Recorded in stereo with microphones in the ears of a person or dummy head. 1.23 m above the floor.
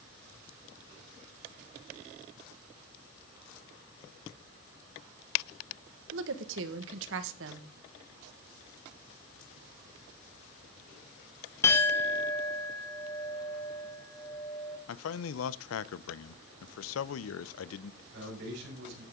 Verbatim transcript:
Look at the two and contrast them. I finally lost track of Brigham, and for several years I didn't. Foundation was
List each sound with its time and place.
6.1 s a woman speaking: 65° right (ahead or behind), 1.5 m
11.6 s a clink: 10° left (ahead or behind), 1.0 m
14.9 s a man speaking: 85° left, 0.6 m
18.0 s a man speaking: 70° right (ahead or behind), 5.5 m